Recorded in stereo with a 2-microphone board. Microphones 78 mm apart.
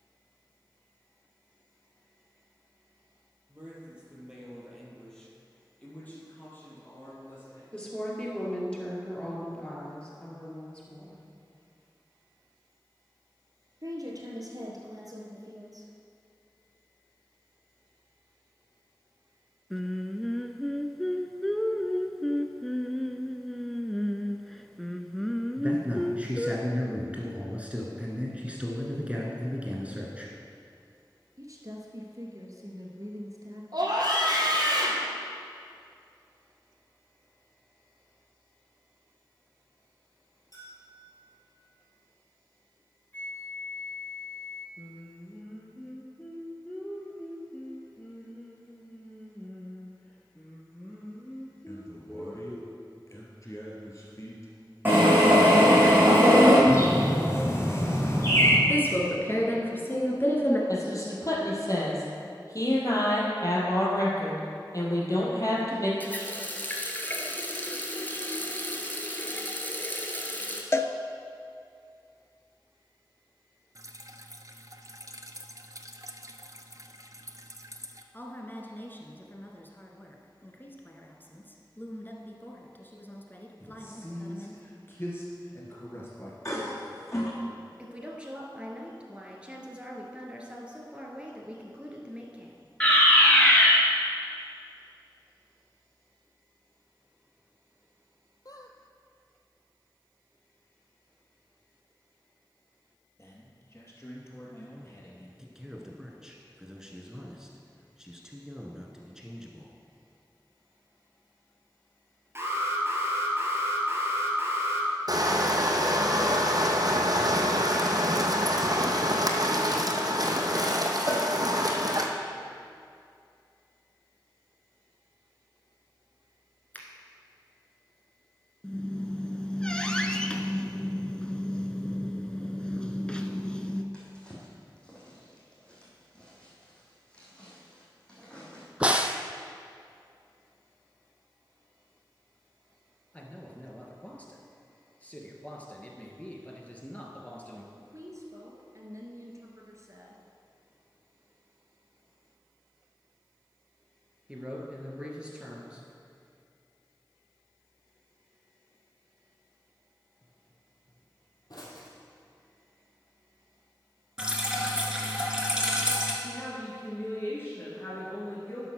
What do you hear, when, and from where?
3.5 s a man speaking: 20° right (ahead or behind), 3 m; by 7.6 s 35° left (ahead or behind), 4.5 m
7.7 s a woman speaking: 15° left (ahead or behind), 2.5 m
13.8 s a woman speaking: 50° right (ahead or behind), 2.5 m
19.7 s singing: centre (ahead or behind), 0.5 m
25.6 s a man speaking: 15° right (ahead or behind), 1.6 m
31.4 s a woman speaking: 45° right (ahead or behind), 1.7 m
33.7 s a scream: 55° right (ahead or behind), 2.5 m
40.5 s a bell: 45° left (ahead or behind), 2.5 m
43.1 s a flute: 25° left (ahead or behind), 0.6 m
44.8 s singing: 15° left (ahead or behind), 1.6 m
51.7 s a man speaking: 40° left (ahead or behind), 2.5 m
54.9 s a drill: 25° right (ahead or behind), 4 m
56.7 s a bird: 35° left (ahead or behind), 1.7 m
58.7 s a woman speaking: 25° left (ahead or behind), 1.8 m
60.7 s a woman speaking: 45° left (ahead or behind), 2.5 m
66.0 s a running tap: 25° left (ahead or behind), 1.3 m
70.7 s a cowbell: 35° left (ahead or behind), 0.5 m
73.8 s dripping: 50° right (ahead or behind), 0.6 m
78.1 s a woman speaking: 25° left (ahead or behind), 1.2 m
83.6 s a man speaking: 30° left (ahead or behind), 2 m
86.5 s a toilet flushing: 40° left (ahead or behind), 3 m
87.8 s a woman speaking: 15° right (ahead or behind), 1.7 m
92.8 s a fire alarm: 15° left (ahead or behind), 3 m
98.5 s a squeak: 55° left (ahead or behind), 0.7 m
103.2 s a man speaking: 35° left (ahead or behind), 2.5 m
105.4 s a man speaking: 5° right (ahead or behind), 1.3 m
112.3 s an alarm: 30° right (ahead or behind), 1.6 m
115.1 s crushing: 55° right (ahead or behind), 1.2 m
121.1 s a cowbell: 45° left (ahead or behind), 2.5 m
126.7 s a finger snap: 20° left (ahead or behind), 1.4 m
128.6 s a squeak: 10° left (ahead or behind), 0.7 m
133.9 s a drawer: 10° left (ahead or behind), 3 m
138.8 s a crack: 15° right (ahead or behind), 0.6 m
143.1 s a man speaking: 20° left (ahead or behind), 1.6 m
147.7 s a woman speaking: 40° right (ahead or behind), 1.7 m
154.3 s a man speaking: 15° right (ahead or behind), 2 m
160.2 s a pop: 55° left (ahead or behind), 1.9 m
164.2 s dripping: 10° right (ahead or behind), 1.8 m
166.2 s a woman speaking: 30° left (ahead or behind), 1.9 m